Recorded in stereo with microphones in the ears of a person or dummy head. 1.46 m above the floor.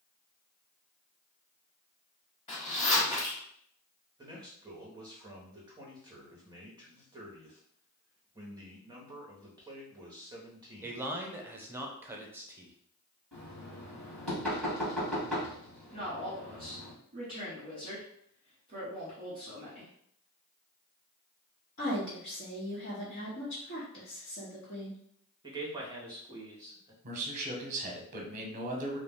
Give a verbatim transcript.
The next goal was from the twenty-third of May to the thirtieth, when the number of the plague was seventeen. A line that has not cut its teeth. Not all of us, returned the wizard, for it won't hold so many. I dare say you haven't had much practice, said the queen. He gave my hand a squeeze. Mercer shook his head, but made no other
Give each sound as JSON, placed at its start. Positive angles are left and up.
{"t": 2.5, "sound": "a zipper", "side_deg": 30, "distance_m": 1.0}
{"t": 4.2, "sound": "a man speaking", "side_deg": -15, "distance_m": 0.8}
{"t": 10.8, "sound": "a man speaking", "side_deg": -15, "distance_m": 0.6}
{"t": 13.3, "sound": "knocking", "side_deg": 0, "distance_m": 1.4}
{"t": 15.9, "sound": "a woman speaking", "side_deg": -40, "distance_m": 1.0}
{"t": 21.8, "sound": "a woman speaking", "side_deg": 45, "distance_m": 1.0}
{"t": 25.4, "sound": "a man speaking", "side_deg": -20, "distance_m": 0.8}
{"t": 27.0, "sound": "a man speaking", "side_deg": -45, "distance_m": 0.6}